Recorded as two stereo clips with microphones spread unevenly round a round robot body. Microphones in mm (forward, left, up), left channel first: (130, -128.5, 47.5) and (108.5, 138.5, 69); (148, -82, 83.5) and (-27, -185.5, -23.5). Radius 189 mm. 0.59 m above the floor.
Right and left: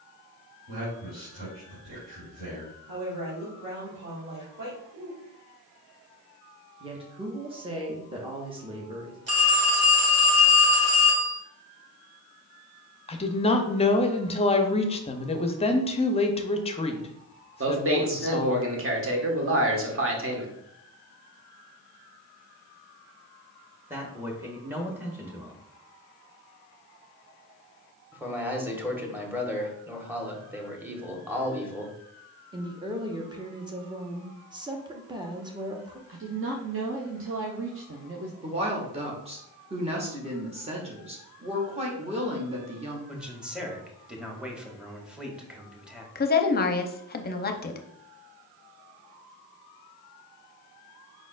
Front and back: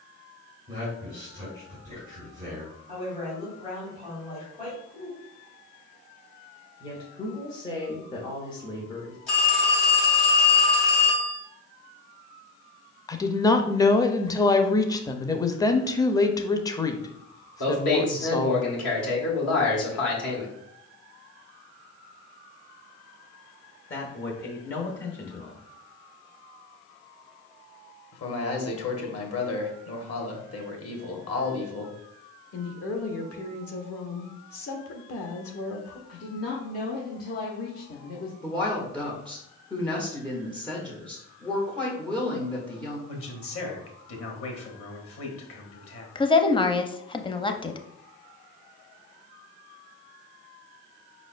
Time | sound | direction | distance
0.7 | a man speaking | 150° left | 2 m
2.9 | a woman speaking | 110° left | 2.0 m
6.8 | a woman speaking | 145° left | 0.9 m
9.3 | a phone ringing | 60° left | 1.6 m
13.1 | a woman speaking | 90° right | 0.6 m
17.6 | a man speaking | 55° left | 1.4 m
23.9 | a man speaking | 15° left | 1.0 m
28.1 | a man speaking | 10° left | 1.4 m
32.5 | a woman speaking | 20° left | 1.0 m
36.1 | a woman speaking | 65° left | 0.8 m
38.4 | a woman speaking | 155° left | 1.0 m
43.1 | a man speaking | 5° left | 1.3 m
46.1 | a woman speaking | 65° right | 0.7 m